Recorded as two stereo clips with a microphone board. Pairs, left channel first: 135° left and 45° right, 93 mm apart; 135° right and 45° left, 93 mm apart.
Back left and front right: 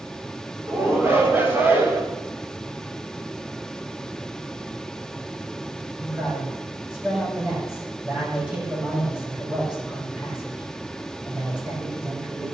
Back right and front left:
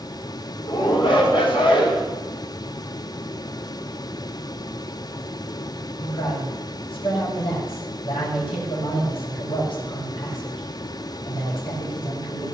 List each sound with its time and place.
0.7 s a shout: 115° right, 4 m
6.0 s a man speaking: 120° right, 5 m